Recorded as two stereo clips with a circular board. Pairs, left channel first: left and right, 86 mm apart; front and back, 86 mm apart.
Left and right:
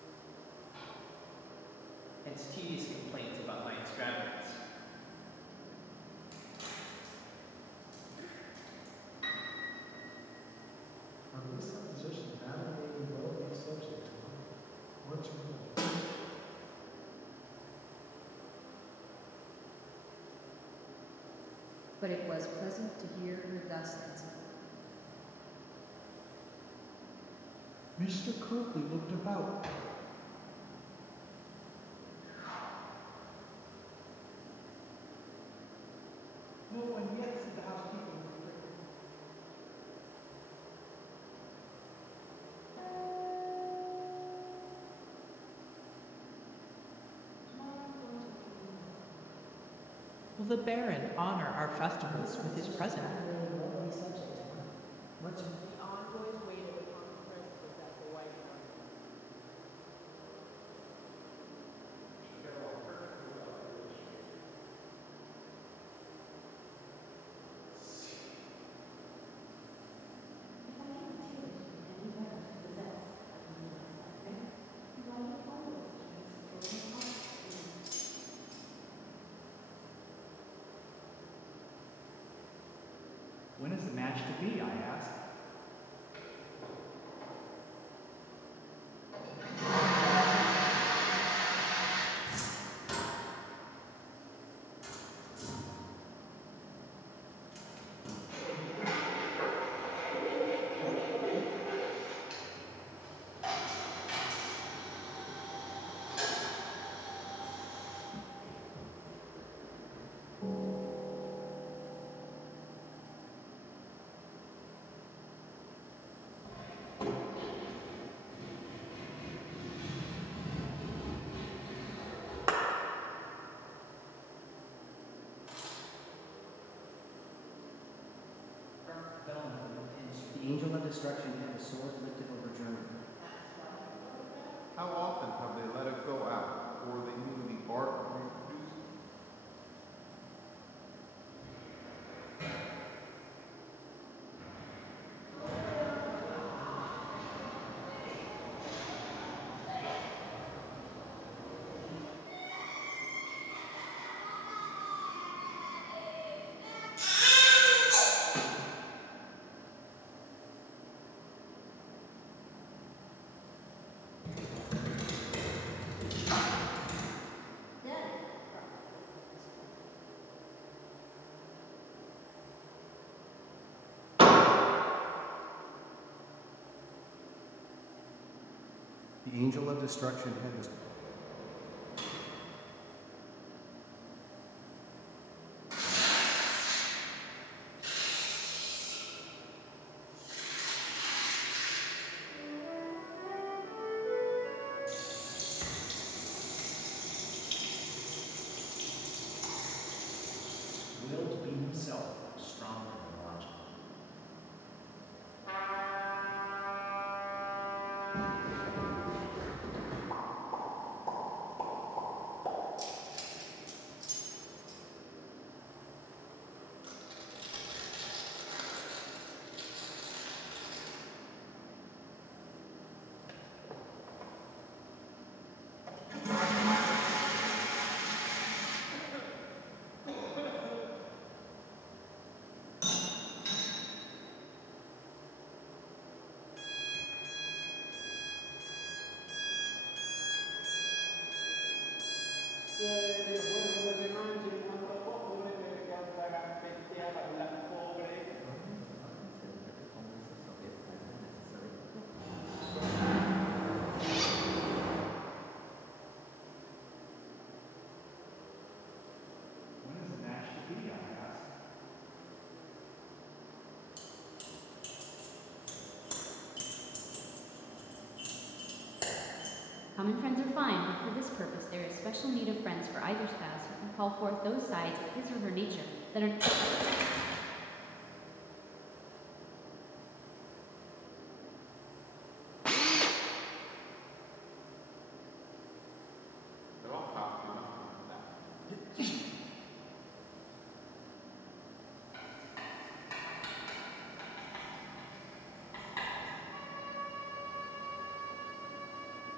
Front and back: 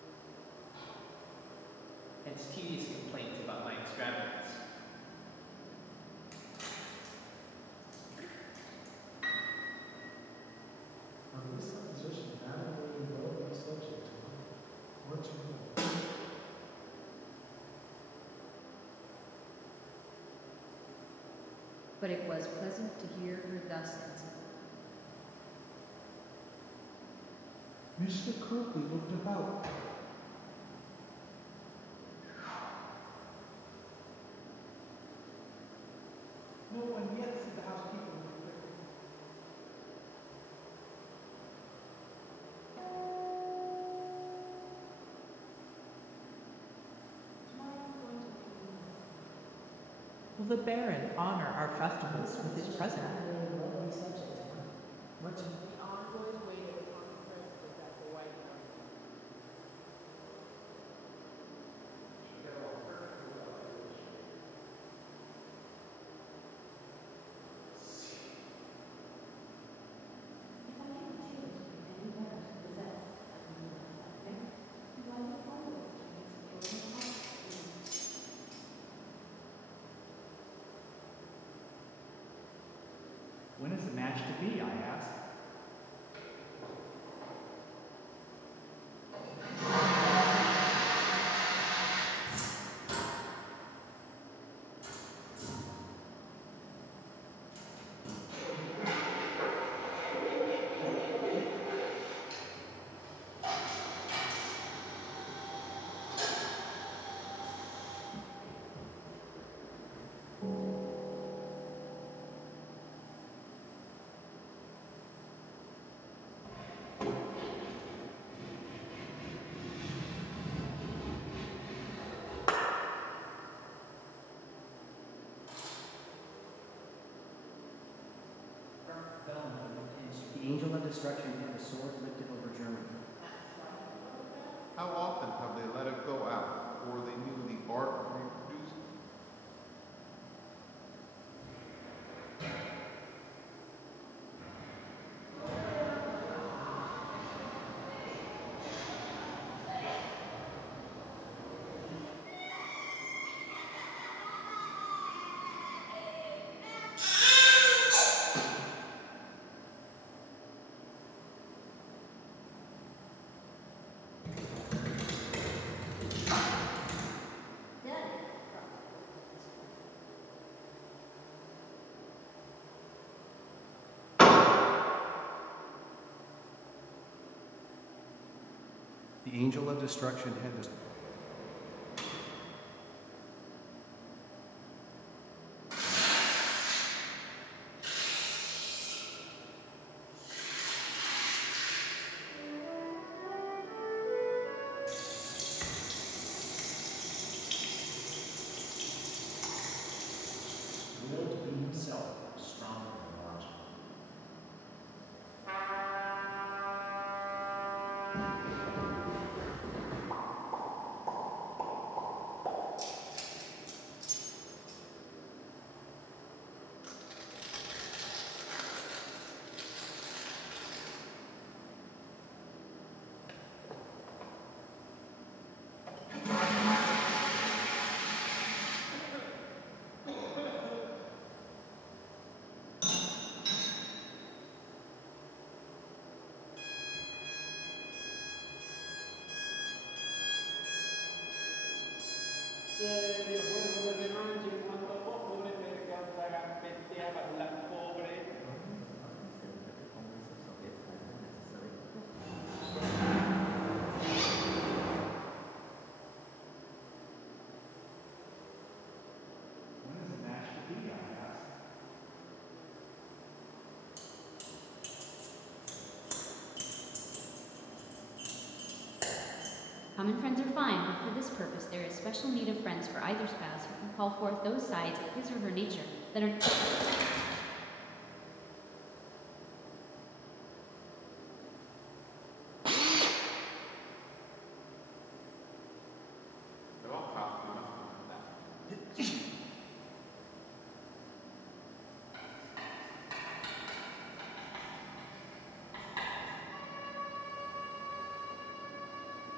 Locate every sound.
0.7 s whispering: 15° left, 0.7 m
2.2 s a man speaking: 50° left, 1.1 m
6.3 s a crack: 85° right, 2.5 m
9.2 s a piano: 105° left, 1.5 m
11.3 s a man speaking: 165° left, 1.4 m
15.8 s a snare drum: 55° left, 1.0 m
22.0 s a woman speaking: 110° right, 0.8 m
28.0 s a man speaking: 15° left, 0.6 m
29.6 s a gunshot: 165° right, 0.8 m
32.2 s a whoosh: 85° left, 1.9 m
36.7 s a woman speaking: 45° left, 1.4 m
42.8 s a guitar: 90° left, 1.8 m
47.5 s a woman speaking: 85° left, 1.5 m
50.4 s a woman speaking: 170° left, 0.5 m
52.0 s a man speaking: 135° left, 1.1 m
55.6 s a woman speaking: 140° left, 0.9 m
62.2 s a man speaking: 170° left, 2 m
67.7 s whispering: 145° right, 2.0 m
70.7 s a woman speaking: 155° right, 1.5 m
76.6 s keys jangling: 80° left, 1.8 m
83.6 s a man speaking: 45° left, 0.9 m
86.1 s a toilet flushing: 145° left, 3 m
92.2 s a cupboard door: straight behind, 1.7 m
98.3 s dishes clattering: 155° left, 2 m
102.3 s a dropped coin: 170° right, 2.5 m
108.1 s footsteps: 105° left, 0.9 m; by 111.4 s 120° right, 3.5 m
110.4 s a piano: 140° left, 0.8 m
116.5 s cutlery clinking: 80° left, 1.9 m
122.5 s a clap: 45° right, 0.9 m
125.5 s a camera shutter: 170° right, 2 m
128.9 s a man speaking: 160° left, 2 m
130.3 s a man speaking: 80° left, 0.7 m
133.2 s a woman speaking: 140° right, 1.6 m
134.8 s a man speaking: 80° right, 0.8 m
141.4 s a cupboard door: 150° right, 2.5 m
145.3 s a sneeze: 145° left, 1.4 m
152.2 s crying: 70° right, 2 m
157.0 s a baby crying: 150° left, 2.5 m
158.3 s a snare drum: 20° left, 0.8 m
164.2 s typing on a keyboard: 70° left, 2 m
166.1 s a splash: 130° left, 0.8 m
167.8 s a woman speaking: 55° left, 1.7 m
174.2 s a door slam: 80° right, 0.8 m
179.2 s a man speaking: 100° right, 0.5 m
180.8 s a microwave: 90° right, 2.5 m
185.7 s tearing paper: 135° right, 2.5 m
192.3 s a flute: 175° right, 2.5 m
194.9 s a running tap: 95° right, 1.3 m
200.9 s a man speaking: 165° left, 1.6 m
205.5 s a trumpet: 125° left, 1.3 m
208.1 s footsteps: 145° right, 2 m; by 210.0 s 120° right, 1.7 m
210.1 s a pop: 120° left, 2 m
212.8 s keys jangling: 135° right, 1.1 m
216.8 s tearing paper: 100° right, 0.8 m
223.3 s a toilet flushing: 60° right, 0.8 m
228.9 s a cough: 45° left, 1.1 m
232.8 s a rattle: 150° left, 1.8 m
236.6 s an alarm clock: 175° right, 2.0 m
242.8 s laughter: 70° left, 0.8 m
248.3 s a man speaking: 55° right, 0.9 m
252.1 s a sliding door: 125° right, 2.0 m
254.0 s a zipper: 10° left, 1.0 m
259.8 s a man speaking: 155° left, 1.1 m
264.0 s keys jangling: 120° left, 1.3 m
270.0 s a woman speaking: 65° right, 0.6 m
276.4 s an explosion: 30° right, 1.1 m
282.6 s a drill: 165° left, 0.5 m
286.8 s a man speaking: 50° right, 1.1 m
288.7 s a sneeze: 85° left, 0.9 m
292.1 s writing: 140° left, 2.5 m
296.5 s a violin: 105° right, 2.5 m